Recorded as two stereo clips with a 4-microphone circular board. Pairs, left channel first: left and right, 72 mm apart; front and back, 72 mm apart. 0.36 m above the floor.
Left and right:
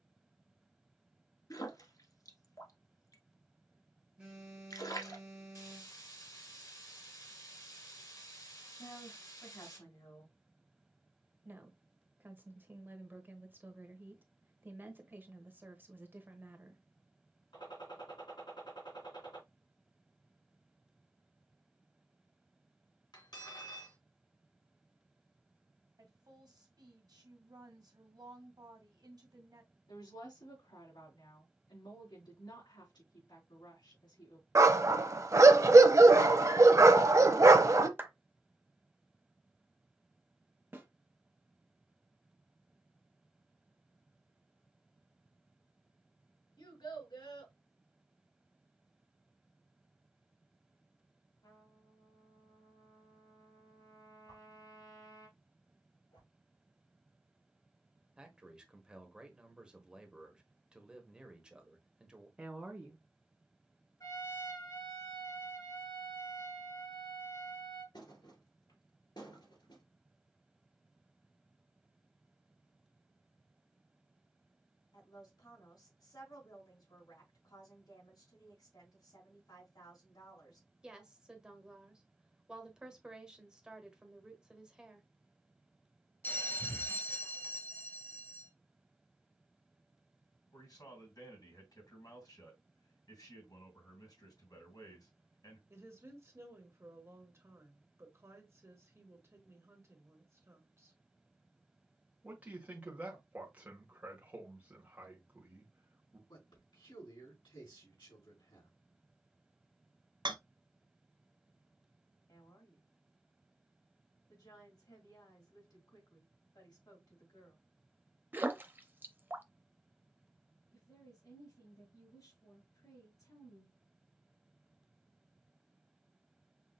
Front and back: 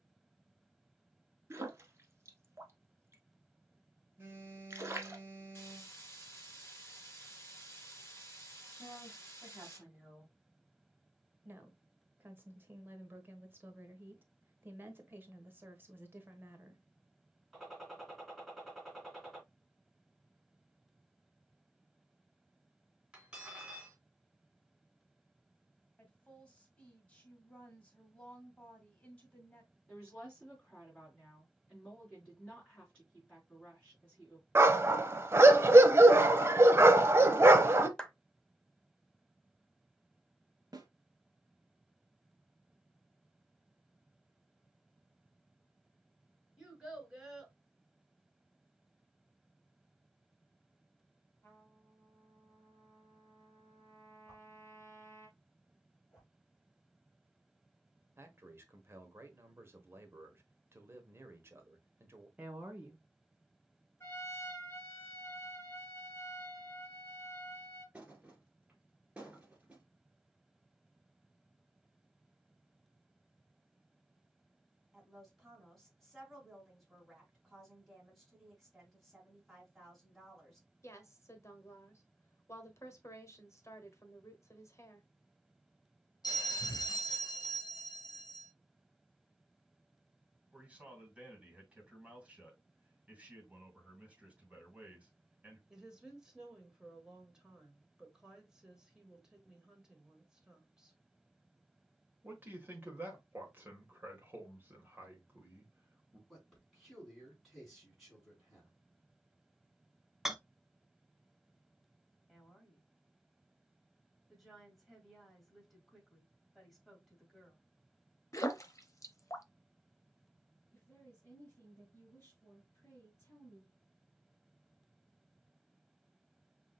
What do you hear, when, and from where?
1.5 s a splash: 125° left, 1.0 m
4.2 s a phone buzzing: 155° right, 1.7 m
5.5 s frying: 60° left, 1.9 m
8.8 s a woman speaking: 100° left, 1.9 m
11.4 s a woman speaking: 135° right, 1.0 m
17.5 s a gunshot: 90° left, 2.5 m
23.1 s cutlery clinking: 105° left, 2 m
26.0 s a woman speaking: 70° right, 1.9 m
29.9 s a woman speaking: 80° left, 3.5 m
34.5 s a dog barking: 130° right, 0.6 m
38.0 s a clap: 70° right, 0.7 m
40.7 s a snare drum: 150° right, 1.0 m
46.6 s a child speaking: 100° left, 2.5 m
51.4 s a trumpet: 60° left, 3 m
54.3 s a whoosh: 95° left, 2.5 m
58.2 s a man speaking: 160° right, 1.1 m
62.4 s a woman speaking: 135° right, 0.9 m
64.0 s a trumpet: 55° left, 2.5 m
67.9 s a thud: 105° left, 1.7 m
74.9 s a woman speaking: 90° left, 2.5 m
80.8 s a woman speaking: 15° right, 1.2 m
86.2 s a bell: 30° left, 1.3 m
90.5 s a man speaking: 110° left, 2.5 m
95.7 s a woman speaking: 105° right, 1.8 m
102.2 s a man speaking: 145° right, 1.3 m
106.3 s a man speaking: 85° left, 3.5 m
110.2 s a rattle: 95° right, 0.7 m
112.3 s a woman speaking: 90° left, 2.5 m
118.3 s a splash: 30° right, 0.7 m
120.7 s a woman speaking: 55° left, 3 m